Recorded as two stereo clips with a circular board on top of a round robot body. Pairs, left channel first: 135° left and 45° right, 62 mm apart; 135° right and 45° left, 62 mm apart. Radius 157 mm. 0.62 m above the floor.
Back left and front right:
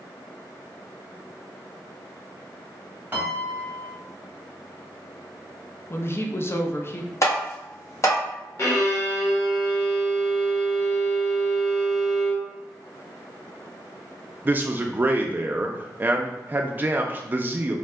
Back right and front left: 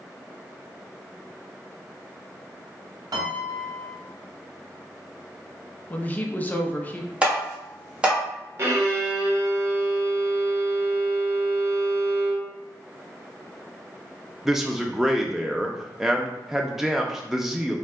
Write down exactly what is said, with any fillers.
When the heat was over, he This was a gray there, and had damped the zeal.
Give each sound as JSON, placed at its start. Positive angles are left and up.
{"t": 3.1, "sound": "a piano", "azimuth_deg": 20, "distance_m": 0.7}
{"t": 5.9, "sound": "a woman speaking", "azimuth_deg": 170, "distance_m": 0.6}
{"t": 7.2, "sound": "tapping", "azimuth_deg": 115, "distance_m": 1.7}
{"t": 8.6, "sound": "a violin", "azimuth_deg": 95, "distance_m": 1.3}
{"t": 14.4, "sound": "a man speaking", "azimuth_deg": -35, "distance_m": 0.5}